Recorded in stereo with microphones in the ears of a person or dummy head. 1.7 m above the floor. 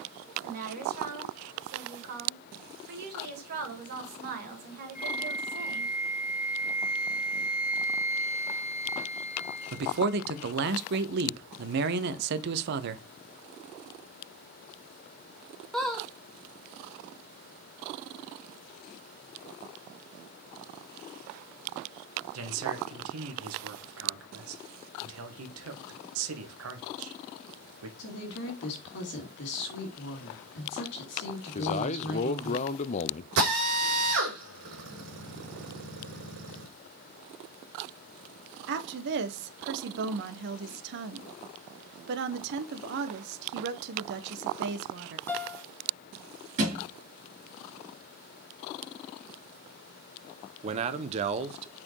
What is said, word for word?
Now you're Estrella, said Yukon, for usually Estrella was all smiles and had a good deal to say. But before they took the last great leap, the marionette said to his father, Densar continued his work of conquest until he took the city of Carthage. So they drank this pleasant, this sweet water, and such it seemed to be. His eyes roved round a moment. After this, Percy Beaumont held his tongue. But on the tenth of August, he wrote to the Duchess of Bayswater. When Adam delved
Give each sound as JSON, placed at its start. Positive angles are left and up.
{"t": 0.3, "sound": "a woman speaking", "side_deg": -50, "distance_m": 2.0}
{"t": 5.0, "sound": "a flute", "side_deg": 45, "distance_m": 2.5}
{"t": 9.7, "sound": "a man speaking", "side_deg": -65, "distance_m": 0.8}
{"t": 15.7, "sound": "a squeak", "side_deg": 0, "distance_m": 1.1}
{"t": 22.3, "sound": "a man speaking", "side_deg": -90, "distance_m": 1.8}
{"t": 28.0, "sound": "a woman speaking", "side_deg": 65, "distance_m": 3.0}
{"t": 31.6, "sound": "a man speaking", "side_deg": 35, "distance_m": 0.5}
{"t": 33.4, "sound": "a drill", "side_deg": -70, "distance_m": 3.0}
{"t": 38.7, "sound": "a woman speaking", "side_deg": -70, "distance_m": 1.0}
{"t": 45.3, "sound": "a piano", "side_deg": 15, "distance_m": 0.7}
{"t": 46.6, "sound": "a thud", "side_deg": -45, "distance_m": 3.5}
{"t": 50.6, "sound": "a man speaking", "side_deg": -35, "distance_m": 0.8}